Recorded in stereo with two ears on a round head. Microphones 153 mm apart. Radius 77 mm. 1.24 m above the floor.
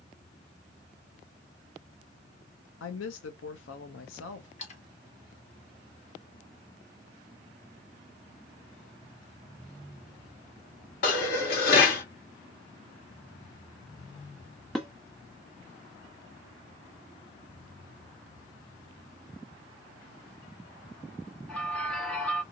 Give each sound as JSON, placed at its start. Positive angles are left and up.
{"t": 2.8, "sound": "a woman speaking", "side_deg": 80, "distance_m": 0.7}
{"t": 4.6, "sound": "a splash", "side_deg": 45, "distance_m": 1.5}
{"t": 11.0, "sound": "dishes clattering", "side_deg": 55, "distance_m": 1.5}
{"t": 14.8, "sound": "dishes clattering", "side_deg": 0, "distance_m": 1.1}
{"t": 21.5, "sound": "a bell", "side_deg": 5, "distance_m": 0.8}